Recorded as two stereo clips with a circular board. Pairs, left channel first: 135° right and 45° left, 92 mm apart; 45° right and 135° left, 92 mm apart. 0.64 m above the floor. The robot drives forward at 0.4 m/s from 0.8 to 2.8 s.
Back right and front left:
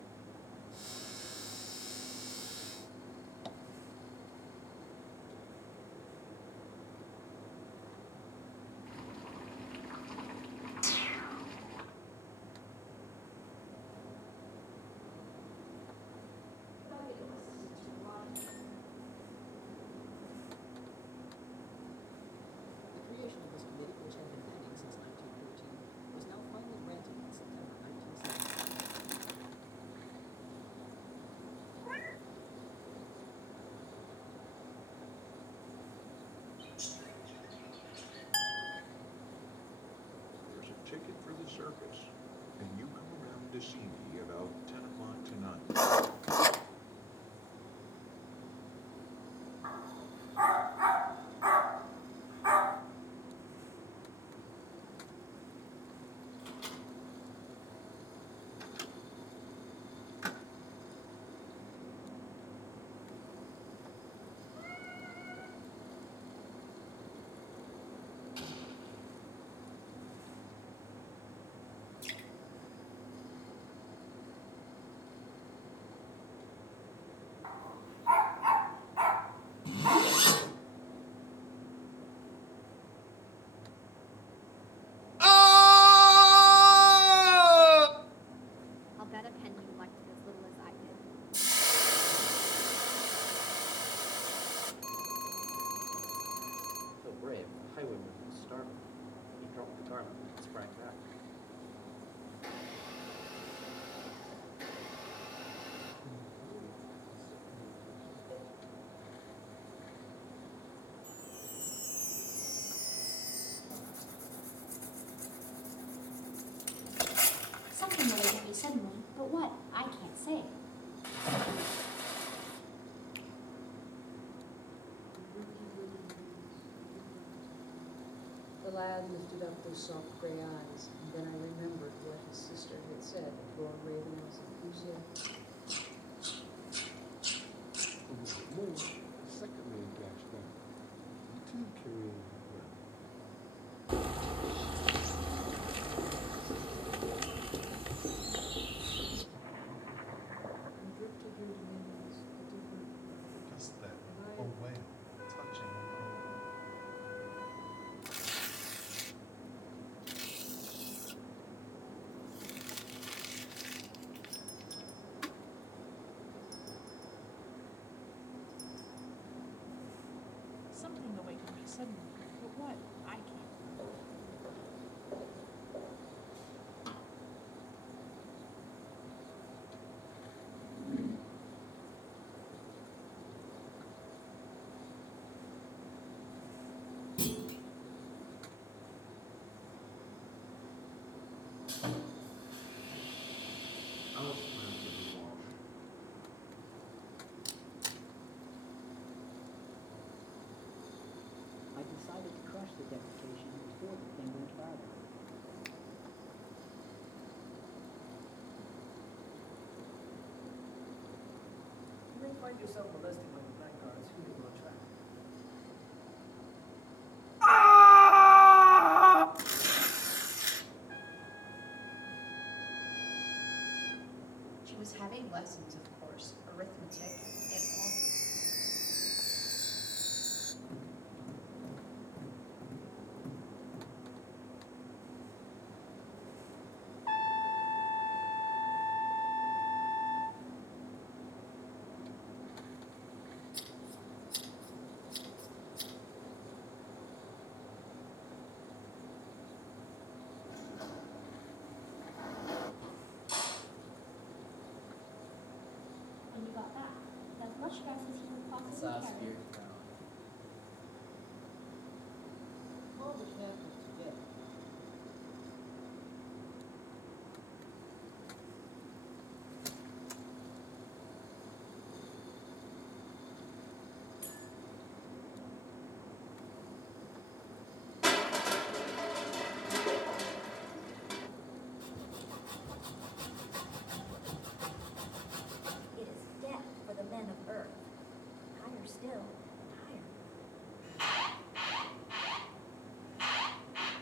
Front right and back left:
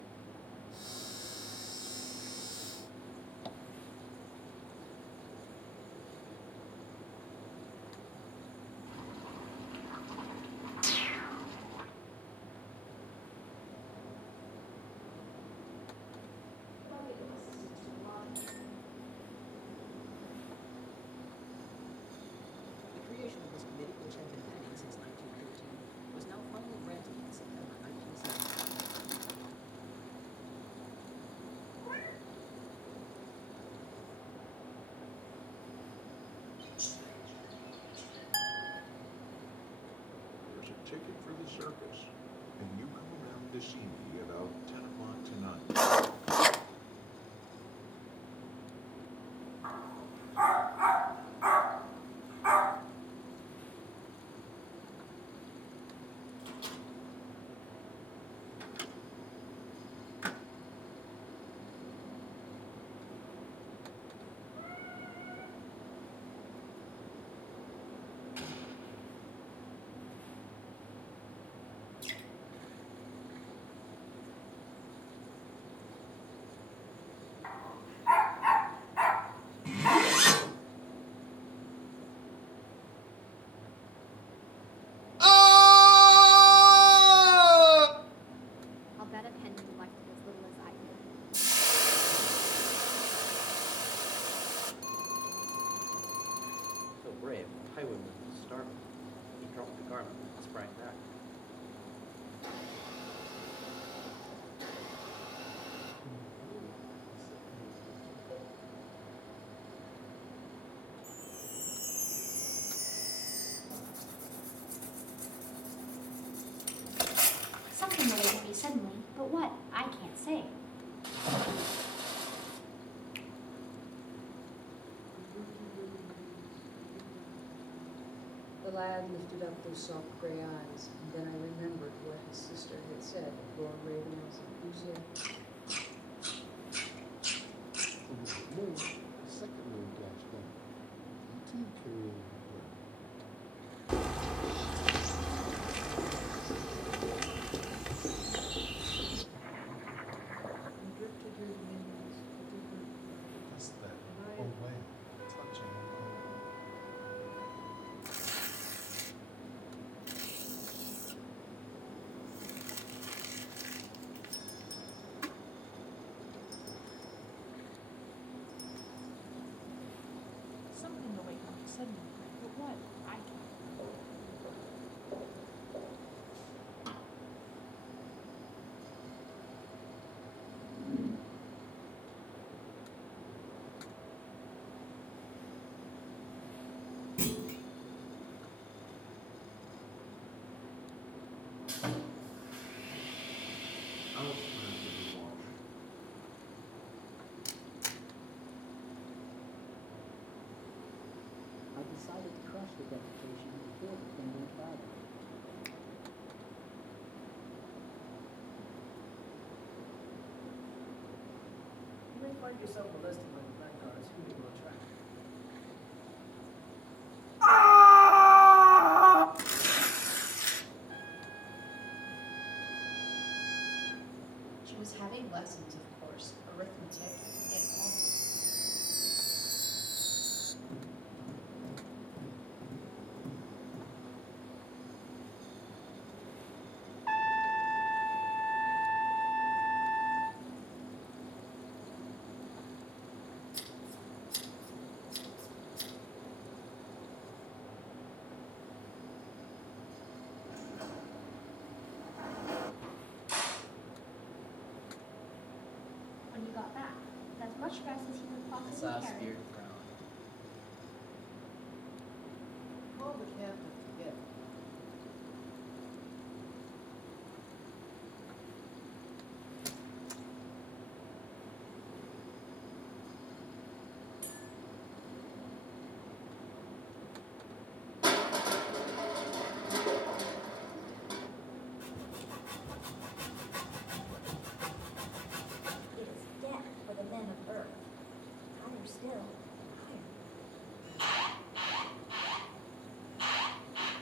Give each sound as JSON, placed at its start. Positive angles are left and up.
{"t": 3.5, "sound": "tapping", "azimuth_deg": -25, "distance_m": 0.6}
{"t": 8.9, "sound": "boiling", "azimuth_deg": 140, "distance_m": 3.0}
{"t": 10.8, "sound": "a whoosh", "azimuth_deg": -105, "distance_m": 0.9}
{"t": 16.8, "sound": "a woman speaking", "azimuth_deg": 95, "distance_m": 7.5}
{"t": 18.4, "sound": "a bell", "azimuth_deg": 95, "distance_m": 8.5}
{"t": 22.9, "sound": "a man speaking", "azimuth_deg": -135, "distance_m": 1.5}
{"t": 28.2, "sound": "crushing", "azimuth_deg": -10, "distance_m": 0.6}
{"t": 31.8, "sound": "a cat meowing", "azimuth_deg": -45, "distance_m": 0.5}
{"t": 36.6, "sound": "a bird", "azimuth_deg": 135, "distance_m": 6.0}
{"t": 38.3, "sound": "a clink", "azimuth_deg": 155, "distance_m": 0.7}
{"t": 40.5, "sound": "a man speaking", "azimuth_deg": 90, "distance_m": 1.4}
{"t": 45.7, "sound": "writing", "azimuth_deg": -125, "distance_m": 0.6}
{"t": 49.6, "sound": "a dog barking", "azimuth_deg": 75, "distance_m": 2.0}
{"t": 56.4, "sound": "a microwave", "azimuth_deg": 130, "distance_m": 5.0}
{"t": 58.6, "sound": "a microwave", "azimuth_deg": 80, "distance_m": 1.0}
{"t": 64.5, "sound": "singing", "azimuth_deg": 140, "distance_m": 6.5}
{"t": 68.4, "sound": "an explosion", "azimuth_deg": 70, "distance_m": 1.1}
{"t": 72.0, "sound": "dripping", "azimuth_deg": 105, "distance_m": 2.5}
{"t": 77.4, "sound": "a dog barking", "azimuth_deg": 40, "distance_m": 1.8}
{"t": 79.7, "sound": "a zipper", "azimuth_deg": -145, "distance_m": 1.6}
{"t": 85.2, "sound": "a scream", "azimuth_deg": 110, "distance_m": 1.1}
{"t": 89.0, "sound": "a woman speaking", "azimuth_deg": 95, "distance_m": 0.6}
{"t": 91.3, "sound": "frying", "azimuth_deg": 90, "distance_m": 0.8}
{"t": 94.8, "sound": "a phone ringing", "azimuth_deg": 140, "distance_m": 0.6}
{"t": 97.0, "sound": "a man speaking", "azimuth_deg": 65, "distance_m": 1.2}
{"t": 102.3, "sound": "a blender", "azimuth_deg": 120, "distance_m": 6.0}
{"t": 106.0, "sound": "a man speaking", "azimuth_deg": 40, "distance_m": 4.0}
{"t": 108.3, "sound": "a cowbell", "azimuth_deg": 65, "distance_m": 1.8}
{"t": 111.0, "sound": "a chime", "azimuth_deg": 80, "distance_m": 5.0}
{"t": 113.7, "sound": "tearing paper", "azimuth_deg": 165, "distance_m": 3.0}
{"t": 117.7, "sound": "a woman speaking", "azimuth_deg": -150, "distance_m": 1.7}
{"t": 121.0, "sound": "a splash", "azimuth_deg": 155, "distance_m": 2.5}
{"t": 123.2, "sound": "a finger snap", "azimuth_deg": 25, "distance_m": 1.3}
{"t": 125.1, "sound": "a woman speaking", "azimuth_deg": 110, "distance_m": 6.0}
{"t": 128.6, "sound": "a woman speaking", "azimuth_deg": 180, "distance_m": 2.5}
{"t": 135.2, "sound": "chewing", "azimuth_deg": 60, "distance_m": 4.0}
{"t": 138.1, "sound": "a man speaking", "azimuth_deg": 145, "distance_m": 1.3}
{"t": 143.9, "sound": "a bird", "azimuth_deg": 55, "distance_m": 0.7}
{"t": 149.3, "sound": "boiling", "azimuth_deg": 60, "distance_m": 3.0}
{"t": 150.8, "sound": "a woman speaking", "azimuth_deg": -165, "distance_m": 1.2}
{"t": 153.5, "sound": "a man speaking", "azimuth_deg": 125, "distance_m": 3.0}
{"t": 155.2, "sound": "a flute", "azimuth_deg": 110, "distance_m": 8.0}
{"t": 158.0, "sound": "tearing paper", "azimuth_deg": 125, "distance_m": 0.6}
{"t": 164.3, "sound": "a doorbell", "azimuth_deg": -175, "distance_m": 1.6}
{"t": 170.7, "sound": "a woman speaking", "azimuth_deg": -15, "distance_m": 0.7}
{"t": 173.7, "sound": "footsteps", "azimuth_deg": 125, "distance_m": 3.0}
{"t": 176.9, "sound": "a snare drum", "azimuth_deg": 180, "distance_m": 1.6}
{"t": 180.5, "sound": "a whoosh", "azimuth_deg": 60, "distance_m": 4.0}
{"t": 187.2, "sound": "a clunk", "azimuth_deg": -160, "distance_m": 1.9}
{"t": 191.7, "sound": "sawing", "azimuth_deg": 60, "distance_m": 3.5}
{"t": 194.1, "sound": "a man speaking", "azimuth_deg": 80, "distance_m": 6.0}
{"t": 197.4, "sound": "a camera shutter", "azimuth_deg": 15, "distance_m": 0.8}
{"t": 201.8, "sound": "a man speaking", "azimuth_deg": 110, "distance_m": 0.7}
{"t": 205.6, "sound": "a finger snap", "azimuth_deg": -65, "distance_m": 0.7}
{"t": 212.1, "sound": "a man speaking", "azimuth_deg": 100, "distance_m": 3.0}
{"t": 217.4, "sound": "a scream", "azimuth_deg": 145, "distance_m": 0.9}
{"t": 219.3, "sound": "tearing paper", "azimuth_deg": 10, "distance_m": 1.1}
{"t": 220.9, "sound": "a trumpet", "azimuth_deg": 160, "distance_m": 2.0}
{"t": 224.7, "sound": "a woman speaking", "azimuth_deg": 95, "distance_m": 3.0}
{"t": 226.9, "sound": "a chime", "azimuth_deg": 145, "distance_m": 0.5}
{"t": 230.6, "sound": "tapping", "azimuth_deg": 155, "distance_m": 3.0}
{"t": 237.1, "sound": "a trumpet", "azimuth_deg": -120, "distance_m": 0.8}
{"t": 243.5, "sound": "scissors", "azimuth_deg": 85, "distance_m": 4.5}
{"t": 250.4, "sound": "a sliding door", "azimuth_deg": -170, "distance_m": 0.5}
{"t": 252.8, "sound": "a crack", "azimuth_deg": -155, "distance_m": 2.0}
{"t": 256.3, "sound": "a woman speaking", "azimuth_deg": 50, "distance_m": 4.0}
{"t": 258.6, "sound": "a man speaking", "azimuth_deg": 55, "distance_m": 3.0}
{"t": 262.8, "sound": "a man speaking", "azimuth_deg": 30, "distance_m": 3.0}
{"t": 269.6, "sound": "a squeak", "azimuth_deg": 95, "distance_m": 1.0}
{"t": 274.2, "sound": "a bell", "azimuth_deg": 175, "distance_m": 2.5}
{"t": 278.0, "sound": "crushing", "azimuth_deg": 130, "distance_m": 1.1}
{"t": 281.8, "sound": "sawing", "azimuth_deg": 65, "distance_m": 2.5}
{"t": 286.0, "sound": "a woman speaking", "azimuth_deg": 110, "distance_m": 3.5}
{"t": 290.8, "sound": "an alarm", "azimuth_deg": 120, "distance_m": 7.5}